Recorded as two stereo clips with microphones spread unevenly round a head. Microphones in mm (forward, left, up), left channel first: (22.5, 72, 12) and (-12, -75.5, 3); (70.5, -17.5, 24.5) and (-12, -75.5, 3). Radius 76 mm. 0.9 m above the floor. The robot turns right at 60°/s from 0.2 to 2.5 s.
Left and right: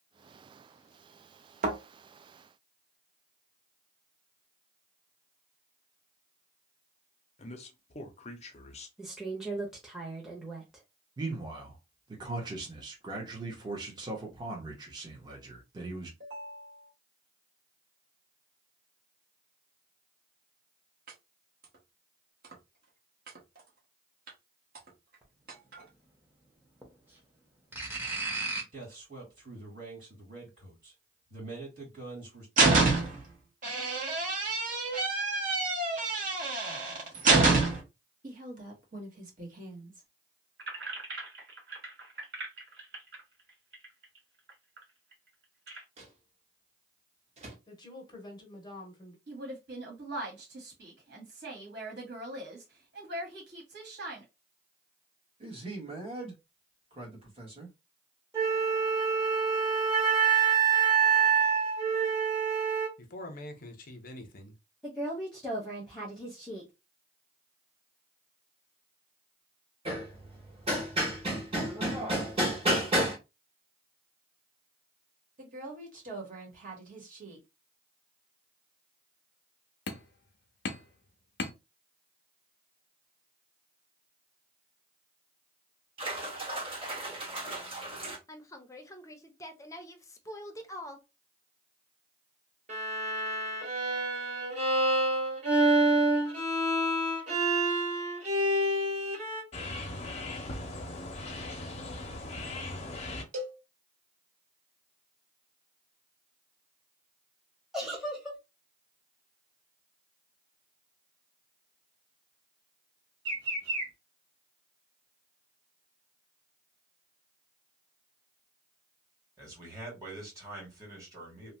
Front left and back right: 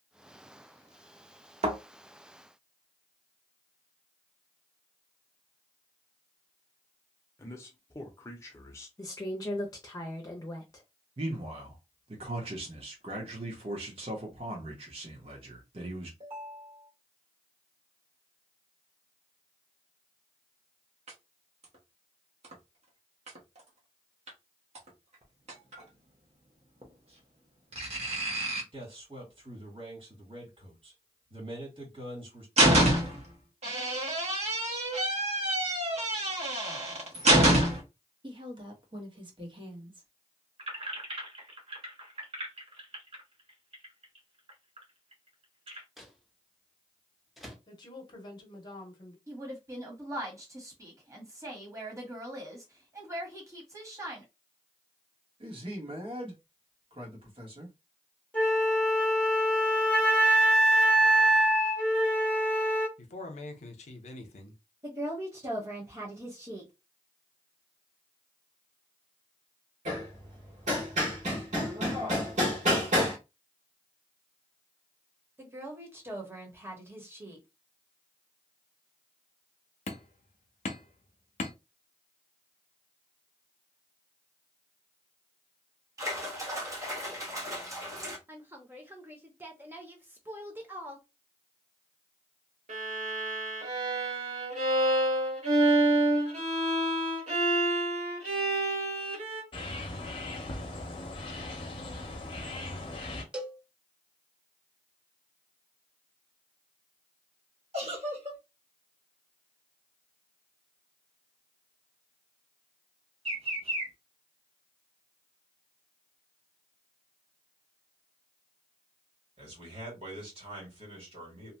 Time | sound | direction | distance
1.6 | a thud | 135° right | 0.9 m
7.4 | a man speaking | 105° left | 0.6 m
9.0 | a woman speaking | 20° right | 0.7 m
11.2 | a man speaking | 165° right | 0.9 m
16.2 | a ringtone | 125° right | 1.5 m
21.1 | chopping | 135° right | 1.1 m
25.2 | writing | straight behind | 0.8 m
28.7 | a man speaking | 130° right | 2 m
32.6 | a door slam | 145° right | 1.0 m
38.2 | a woman speaking | 130° right | 1.1 m
40.6 | keys jangling | 125° right | 2 m
46.0 | a microwave | 60° right | 0.8 m
47.7 | a woman speaking | 35° left | 0.9 m
49.3 | a woman speaking | 95° right | 1.2 m
55.4 | a man speaking | 150° right | 1.3 m
58.3 | a flute | 50° right | 1.0 m
63.0 | a man speaking | 50° left | 0.7 m
64.8 | a woman speaking | 165° left | 1.0 m
69.8 | hammering | 160° right | 1.2 m
75.4 | a woman speaking | 90° right | 1.2 m
79.9 | hammering | 55° left | 0.5 m
86.0 | a splash | 135° right | 1.2 m
88.3 | a woman speaking | 150° left | 0.6 m
92.7 | a violin | 150° right | 1.4 m
99.5 | a bird | 35° left | 0.6 m
103.3 | a cowbell | 75° right | 0.8 m
107.7 | a giggle | 165° left | 0.8 m
113.2 | a bird | 125° right | 2 m
119.4 | a man speaking | 170° right | 1.7 m